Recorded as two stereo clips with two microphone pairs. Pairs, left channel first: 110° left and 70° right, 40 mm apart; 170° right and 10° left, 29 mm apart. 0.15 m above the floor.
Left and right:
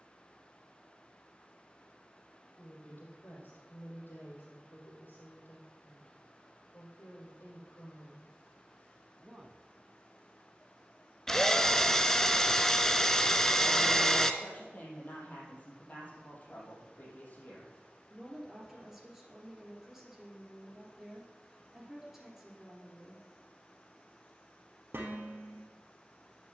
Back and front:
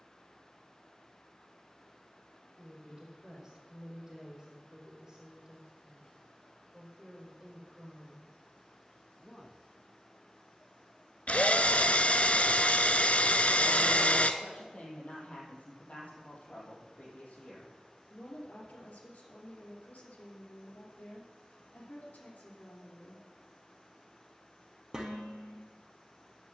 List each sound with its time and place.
2.6 s a woman speaking: 85° left, 4.5 m
9.2 s a man speaking: 85° right, 1.0 m
11.3 s a drill: 175° right, 0.6 m
14.4 s a woman speaking: 155° left, 4 m
18.1 s a woman speaking: 150° right, 3 m
24.9 s dishes clattering: 60° right, 2.5 m